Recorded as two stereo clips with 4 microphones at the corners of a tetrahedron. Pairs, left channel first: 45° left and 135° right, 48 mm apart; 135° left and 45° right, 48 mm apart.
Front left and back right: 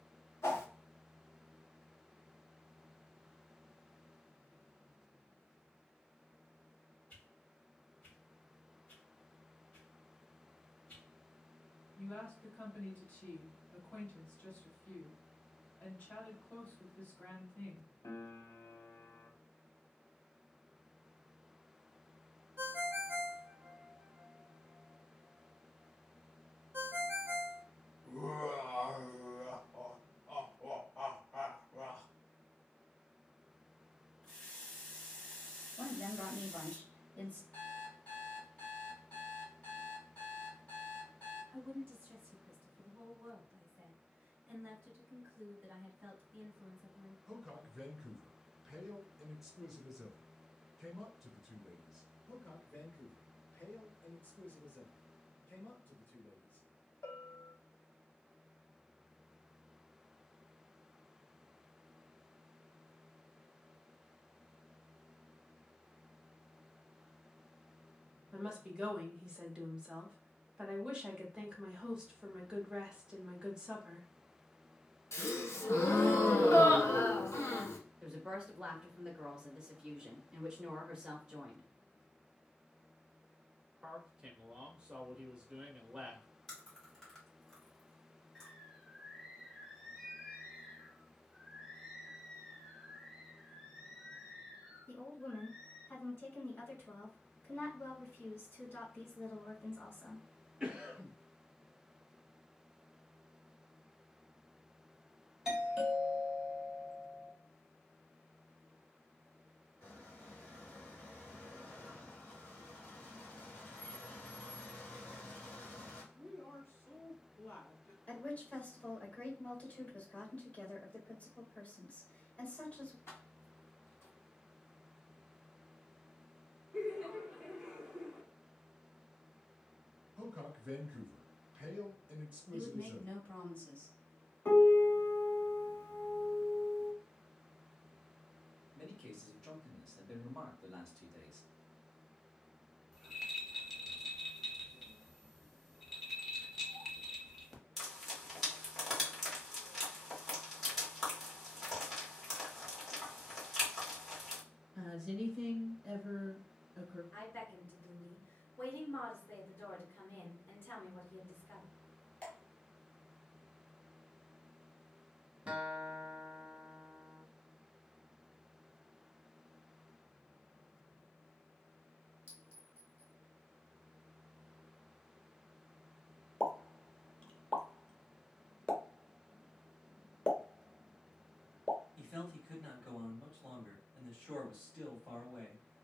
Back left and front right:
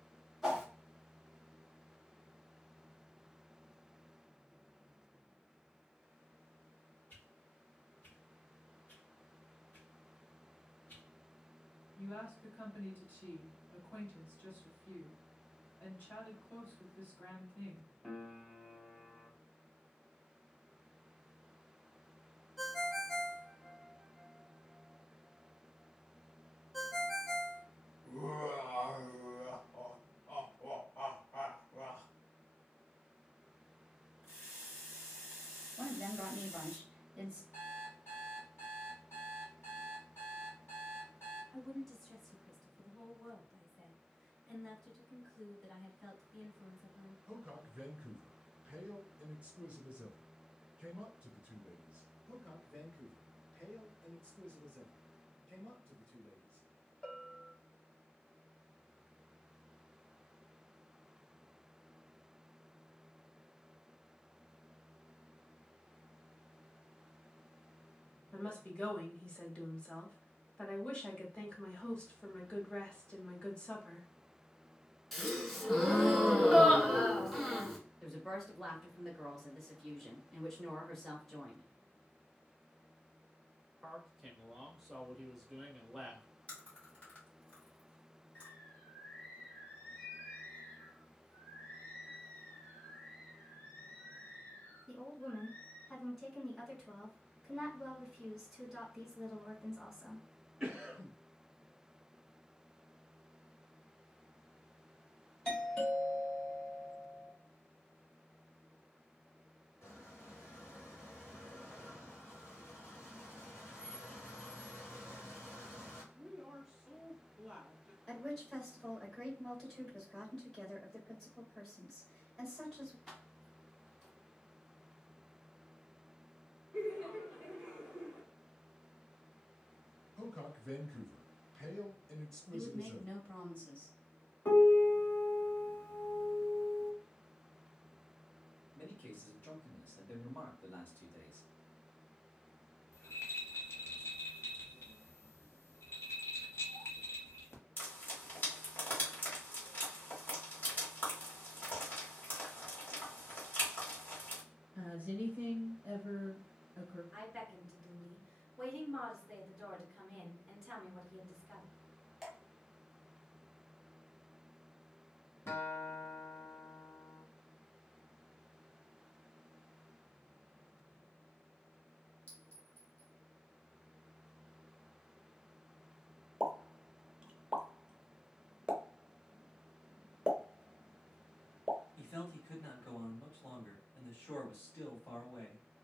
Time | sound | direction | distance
0.4 | a whoosh | 45° left | 1.3 m
7.1 | a whoosh | 95° left | 1.2 m
12.0 | a woman speaking | 100° left | 1.5 m
18.0 | a piano | 50° left | 0.6 m
22.6 | a ringtone | 135° right | 0.5 m
28.0 | laughter | 125° left | 1.2 m
34.2 | a running tap | 120° left | 1.5 m
35.8 | a woman speaking | 65° left | 1.7 m
37.5 | an alarm clock | 100° left | 1.9 m
41.5 | a woman speaking | 155° right | 1.1 m
47.3 | a man speaking | 55° right | 1.1 m
52.3 | a man speaking | 70° left | 1.3 m
57.0 | a bell | 60° left | 0.5 m
68.3 | a woman speaking | 170° left | 1.0 m
75.1 | a gasp | 45° left | 0.7 m
78.0 | a woman speaking | 155° right | 1.0 m
83.8 | a man speaking | 130° right | 0.9 m
86.5 | chewing | 115° left | 1.5 m
88.3 | a bird | 140° left | 1.0 m
94.9 | a woman speaking | 50° left | 1.8 m
100.6 | a cough | 110° right | 0.9 m
105.5 | a doorbell | straight behind | 1.5 m
109.8 | a squeak | 105° left | 1.4 m
116.1 | a woman speaking | 45° left | 1.6 m
118.1 | a woman speaking | 65° left | 1.4 m
123.1 | keys jangling | 55° left | 1.3 m
126.7 | laughter | 65° right | 1.5 m
130.2 | a man speaking | 165° right | 1.1 m
132.5 | a woman speaking | 90° left | 1.4 m
134.4 | a piano | 90° left | 0.8 m
138.8 | a man speaking | 120° left | 1.1 m
142.9 | a rattle | 130° left | 0.8 m
147.8 | frying | 135° left | 1.3 m
154.8 | a woman speaking | 55° right | 1.1 m
157.1 | a woman speaking | 45° left | 1.7 m
162.2 | dripping | 35° left | 0.7 m
165.5 | a guitar | 165° left | 0.7 m
172.3 | a clink | 175° left | 1.2 m
176.4 | a pop | straight ahead | 0.6 m
182.0 | a man speaking | 130° left | 1.5 m